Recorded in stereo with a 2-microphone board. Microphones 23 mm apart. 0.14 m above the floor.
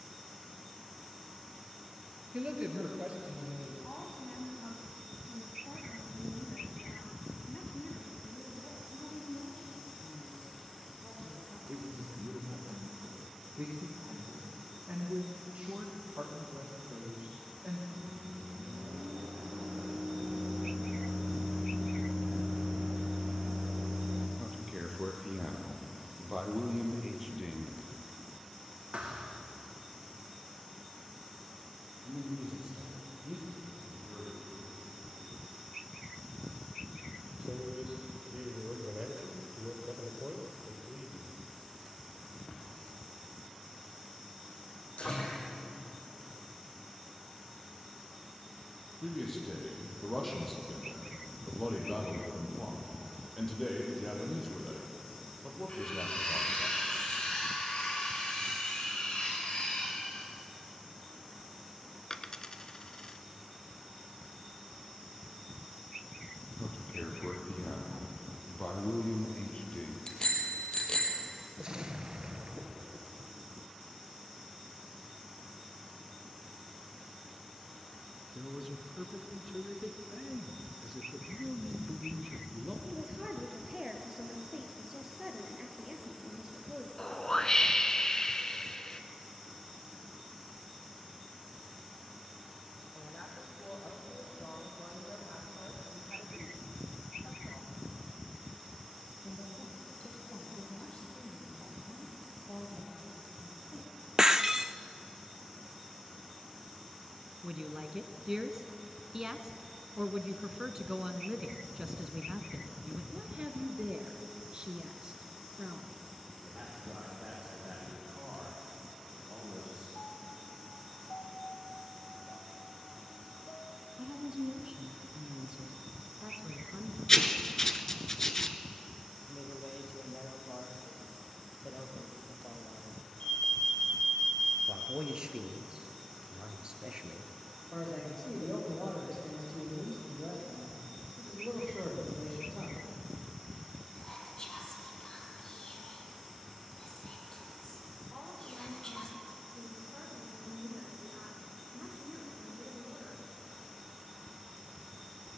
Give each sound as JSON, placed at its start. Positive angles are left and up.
{"t": 2.3, "sound": "a woman speaking", "side_deg": -55, "distance_m": 3.0}
{"t": 3.8, "sound": "a woman speaking", "side_deg": 30, "distance_m": 2.5}
{"t": 8.9, "sound": "a woman speaking", "side_deg": 70, "distance_m": 5.0}
{"t": 11.7, "sound": "a woman speaking", "side_deg": -80, "distance_m": 5.0}
{"t": 17.9, "sound": "a microwave", "side_deg": -80, "distance_m": 5.0}
{"t": 24.4, "sound": "a man speaking", "side_deg": -5, "distance_m": 2.5}
{"t": 28.9, "sound": "a thud", "side_deg": -70, "distance_m": 3.5}
{"t": 32.0, "sound": "a man speaking", "side_deg": -40, "distance_m": 4.5}
{"t": 33.8, "sound": "a man speaking", "side_deg": 0, "distance_m": 7.0}
{"t": 37.3, "sound": "a man speaking", "side_deg": -40, "distance_m": 2.5}
{"t": 42.5, "sound": "a splash", "side_deg": 70, "distance_m": 7.5}
{"t": 49.0, "sound": "a man speaking", "side_deg": 10, "distance_m": 4.5}
{"t": 55.7, "sound": "cutlery clinking", "side_deg": 55, "distance_m": 9.5}
{"t": 62.1, "sound": "a dropped coin", "side_deg": 35, "distance_m": 0.9}
{"t": 66.6, "sound": "a man speaking", "side_deg": 55, "distance_m": 3.5}
{"t": 70.1, "sound": "a bicycle bell", "side_deg": 40, "distance_m": 2.5}
{"t": 71.6, "sound": "an explosion", "side_deg": -40, "distance_m": 1.7}
{"t": 78.3, "sound": "a man speaking", "side_deg": 0, "distance_m": 1.5}
{"t": 82.8, "sound": "a woman speaking", "side_deg": -15, "distance_m": 3.0}
{"t": 87.0, "sound": "a whoosh", "side_deg": 30, "distance_m": 1.1}
{"t": 92.9, "sound": "a woman speaking", "side_deg": 75, "distance_m": 5.0}
{"t": 99.2, "sound": "a woman speaking", "side_deg": 50, "distance_m": 5.0}
{"t": 104.2, "sound": "breaking glass", "side_deg": -30, "distance_m": 0.7}
{"t": 107.4, "sound": "a woman speaking", "side_deg": -20, "distance_m": 1.1}
{"t": 113.1, "sound": "a woman speaking", "side_deg": -40, "distance_m": 2.0}
{"t": 116.4, "sound": "a man speaking", "side_deg": -40, "distance_m": 8.5}
{"t": 120.0, "sound": "a piano", "side_deg": 70, "distance_m": 3.5}
{"t": 124.0, "sound": "a woman speaking", "side_deg": -35, "distance_m": 2.0}
{"t": 127.1, "sound": "writing", "side_deg": 20, "distance_m": 1.3}
{"t": 129.3, "sound": "a man speaking", "side_deg": 10, "distance_m": 3.5}
{"t": 133.2, "sound": "an alarm", "side_deg": 45, "distance_m": 3.0}
{"t": 134.7, "sound": "a man speaking", "side_deg": -35, "distance_m": 2.0}
{"t": 137.7, "sound": "a man speaking", "side_deg": 20, "distance_m": 5.5}
{"t": 143.9, "sound": "whispering", "side_deg": 40, "distance_m": 5.0}
{"t": 148.1, "sound": "a woman speaking", "side_deg": -20, "distance_m": 7.5}